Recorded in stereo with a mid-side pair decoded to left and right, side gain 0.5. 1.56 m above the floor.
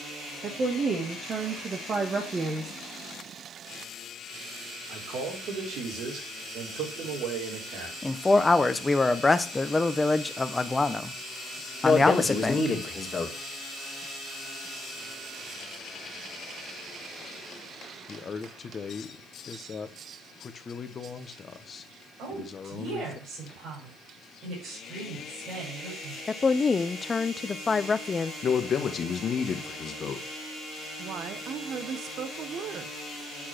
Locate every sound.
0.4 s a woman speaking: 50° right, 2 m; by 2.7 s 25° right, 1.3 m
4.9 s a man speaking: 70° right, 4.5 m
8.0 s a man speaking: 15° left, 1.0 m
11.8 s a man speaking: 25° left, 2.5 m
18.1 s a man speaking: 35° left, 1.3 m
22.2 s a woman speaking: 65° right, 5.5 m
26.3 s a woman speaking: 25° left, 0.7 m
28.4 s a man speaking: 45° left, 1.7 m
31.0 s a woman speaking: 65° right, 1.2 m